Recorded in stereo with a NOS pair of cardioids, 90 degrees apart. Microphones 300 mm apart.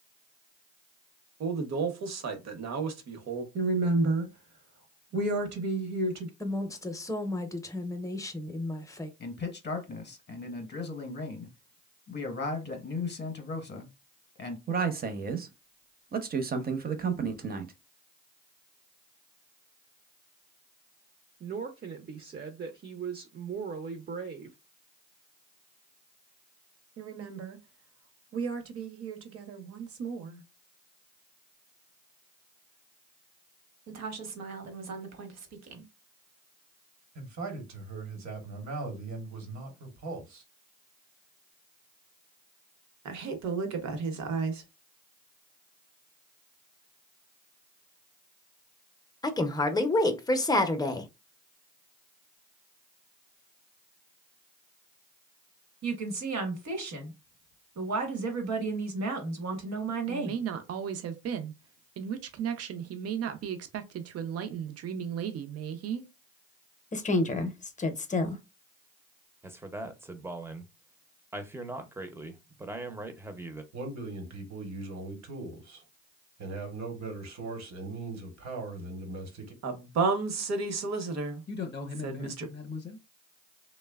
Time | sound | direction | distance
1.4 | a man speaking | 60° right | 0.9 m
3.5 | a woman speaking | 60° right | 0.9 m
6.4 | a woman speaking | 10° left | 0.6 m
9.2 | a man speaking | 35° left | 0.8 m
14.7 | a man speaking | 30° right | 0.7 m
21.4 | a woman speaking | 35° right | 0.5 m
27.0 | a woman speaking | 55° right | 0.8 m
33.9 | a woman speaking | 60° right | 1.0 m
37.1 | a man speaking | 70° right | 1.1 m
43.0 | a woman speaking | 70° right | 0.9 m
49.2 | a woman speaking | 15° left | 0.6 m
55.8 | a woman speaking | 65° right | 1.2 m
60.1 | a woman speaking | 55° right | 0.5 m
66.9 | a woman speaking | 25° left | 0.7 m
69.4 | a man speaking | 10° right | 0.5 m
73.7 | a man speaking | 70° right | 1.2 m
79.6 | a woman speaking | 60° right | 0.9 m
81.5 | a man speaking | 35° left | 0.7 m